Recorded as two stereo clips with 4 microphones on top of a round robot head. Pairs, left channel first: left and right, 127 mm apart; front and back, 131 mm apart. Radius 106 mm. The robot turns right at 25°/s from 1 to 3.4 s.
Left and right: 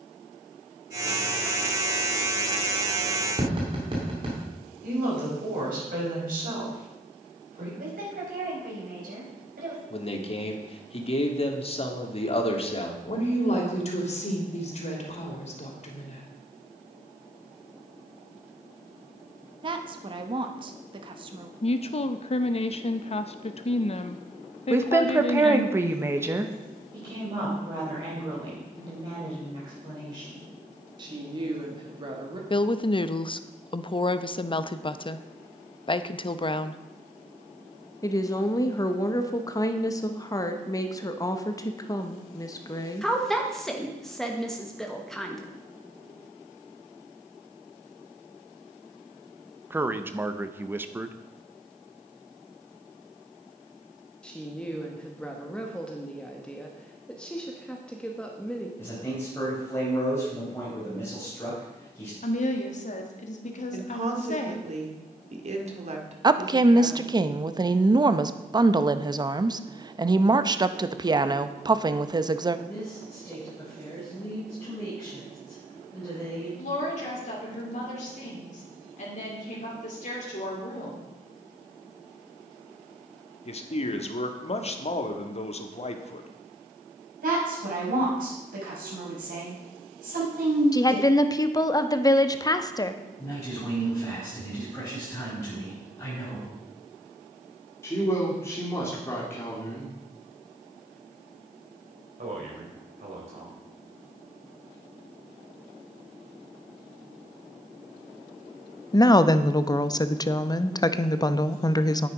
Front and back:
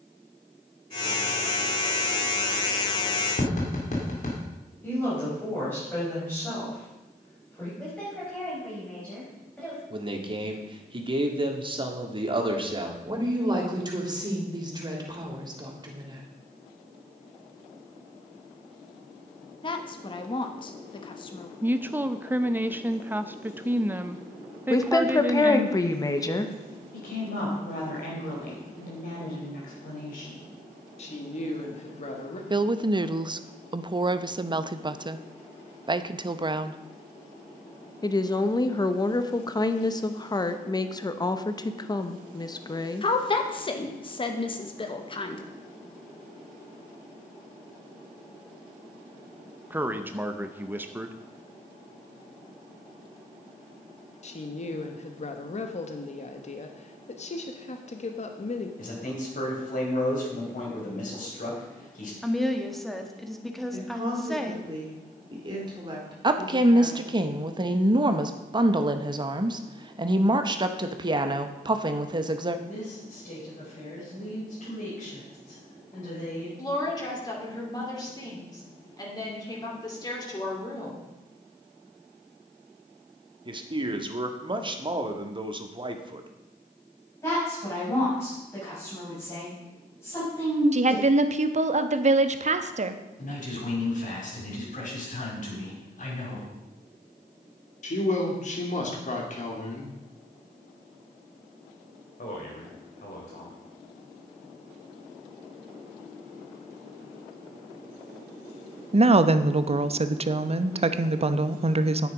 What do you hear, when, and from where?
3.4 s tapping: 35° right, 2.5 m
4.8 s a woman speaking: 80° right, 6 m
7.8 s a woman speaking: 85° right, 5 m
9.9 s a man speaking: 130° left, 1.9 m
13.1 s a woman speaking: 120° left, 3 m
19.6 s a woman speaking: 50° right, 0.9 m
21.6 s a woman speaking: 105° left, 0.6 m
24.7 s a woman speaking: 35° right, 1.0 m
26.9 s a woman speaking: 25° right, 4.5 m
31.0 s a woman speaking: 35° right, 1.8 m
32.5 s a woman speaking: 130° left, 0.7 m
38.0 s a woman speaking: 40° left, 0.9 m
43.0 s a woman speaking: 5° left, 1.1 m
49.7 s a man speaking: 135° right, 0.7 m
54.2 s a woman speaking: 10° left, 1.1 m
58.8 s a man speaking: 15° left, 4.5 m
62.2 s a woman speaking: 85° left, 1.7 m
63.7 s a woman speaking: 120° right, 2 m
66.2 s a woman speaking: 140° right, 0.8 m
72.7 s a woman speaking: 15° left, 6 m
76.6 s a woman speaking: 55° left, 2.5 m
83.5 s a man speaking: 125° left, 1.4 m
87.2 s a woman speaking: 75° right, 5.5 m
90.7 s a woman speaking: 150° left, 1.0 m
93.2 s a man speaking: 15° left, 5.5 m
97.8 s a man speaking: 15° left, 2.5 m
102.2 s a man speaking: 45° right, 4 m
108.9 s a woman speaking: 145° left, 0.7 m